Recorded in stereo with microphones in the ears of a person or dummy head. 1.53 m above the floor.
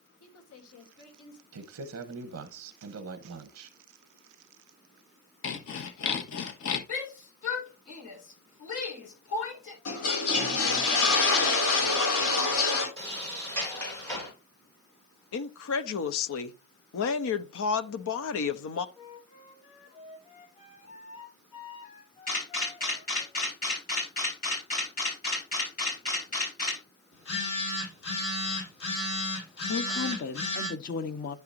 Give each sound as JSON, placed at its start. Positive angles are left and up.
{"t": 0.2, "sound": "a woman speaking", "side_deg": 90, "distance_m": 2.5}
{"t": 1.5, "sound": "a man speaking", "side_deg": -65, "distance_m": 0.8}
{"t": 5.4, "sound": "sawing", "side_deg": 70, "distance_m": 1.3}
{"t": 6.9, "sound": "a shout", "side_deg": 70, "distance_m": 4.5}
{"t": 9.8, "sound": "a toilet flushing", "side_deg": 75, "distance_m": 3.5}
{"t": 13.0, "sound": "a sliding door", "side_deg": 20, "distance_m": 4.0}
{"t": 15.3, "sound": "a woman speaking", "side_deg": 70, "distance_m": 0.8}
{"t": 18.9, "sound": "a flute", "side_deg": 35, "distance_m": 2.0}
{"t": 22.3, "sound": "a camera shutter", "side_deg": 45, "distance_m": 5.0}
{"t": 27.1, "sound": "a phone buzzing", "side_deg": 70, "distance_m": 5.5}
{"t": 29.7, "sound": "a woman speaking", "side_deg": 45, "distance_m": 0.8}